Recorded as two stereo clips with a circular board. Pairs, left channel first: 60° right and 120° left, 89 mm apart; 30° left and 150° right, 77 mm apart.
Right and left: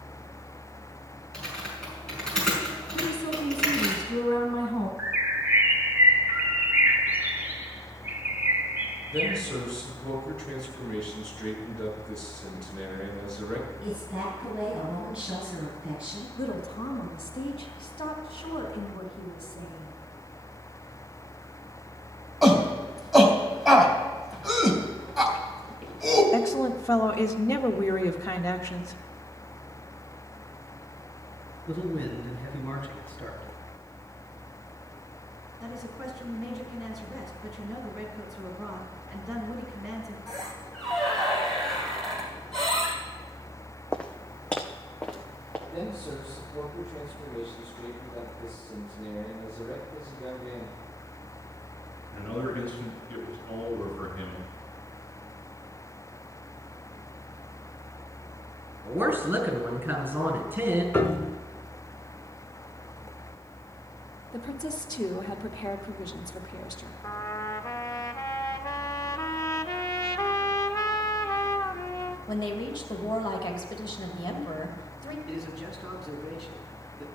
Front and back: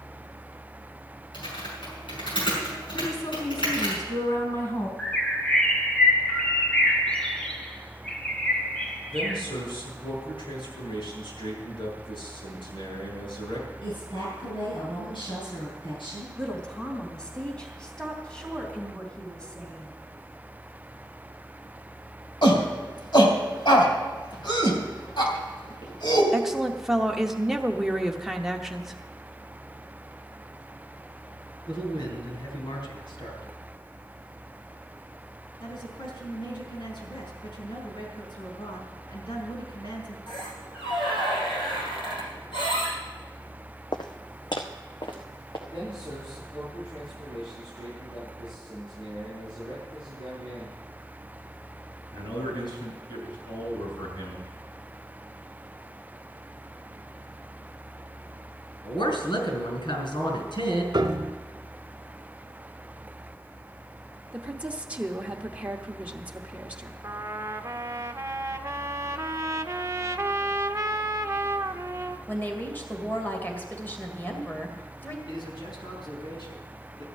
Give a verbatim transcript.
Please soaking seeds grew around my home. Then a source of broker transformation straightened up this centenary Nazareth. Is that the way a woman shows her affection? Little Tom on the stage stopped short in what he was saying. Oh, oh, ah, uh, ah, oh. Excellent fellow is never weary of kind actions. Little wind and heavy marching at start. That is a question the Major can answer best, but you know the redcoats are abroad, and Dunwoody commands it. Then serves support for transformation straightened up this centenary as erect as a young man. Another instant it was all over him. A worse looking one comes on at ten. The princess, too, had prepared provisions for Pierre's journey. When they reached the warlike expedition of the emperor, three... It is a just observation.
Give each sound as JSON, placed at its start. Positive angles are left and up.
{"t": 1.3, "sound": "typing on a keyboard", "azimuth_deg": 25, "distance_m": 5.5}
{"t": 2.9, "sound": "a woman speaking", "azimuth_deg": -20, "distance_m": 3.5}
{"t": 5.0, "sound": "a bird", "azimuth_deg": 95, "distance_m": 1.3}
{"t": 9.1, "sound": "a man speaking", "azimuth_deg": 20, "distance_m": 6.0}
{"t": 13.8, "sound": "a woman speaking", "azimuth_deg": 40, "distance_m": 7.0}
{"t": 16.4, "sound": "a woman speaking", "azimuth_deg": -50, "distance_m": 3.0}
{"t": 22.4, "sound": "a shout", "azimuth_deg": 30, "distance_m": 3.5}
{"t": 26.3, "sound": "a woman speaking", "azimuth_deg": -70, "distance_m": 1.1}
{"t": 31.7, "sound": "a man speaking", "azimuth_deg": 10, "distance_m": 3.0}
{"t": 35.6, "sound": "a woman speaking", "azimuth_deg": 35, "distance_m": 4.0}
{"t": 40.3, "sound": "a squeak", "azimuth_deg": 25, "distance_m": 5.0}
{"t": 43.9, "sound": "footsteps", "azimuth_deg": 15, "distance_m": 1.0}
{"t": 45.7, "sound": "a man speaking", "azimuth_deg": 25, "distance_m": 8.0}
{"t": 52.1, "sound": "a man speaking", "azimuth_deg": 10, "distance_m": 5.0}
{"t": 58.8, "sound": "a woman speaking", "azimuth_deg": 50, "distance_m": 5.0}
{"t": 60.9, "sound": "a piano", "azimuth_deg": -125, "distance_m": 0.9}
{"t": 64.3, "sound": "a woman speaking", "azimuth_deg": -85, "distance_m": 1.0}
{"t": 67.0, "sound": "a trumpet", "azimuth_deg": -105, "distance_m": 0.6}
{"t": 72.3, "sound": "a woman speaking", "azimuth_deg": -30, "distance_m": 2.5}
{"t": 75.3, "sound": "a man speaking", "azimuth_deg": 35, "distance_m": 4.5}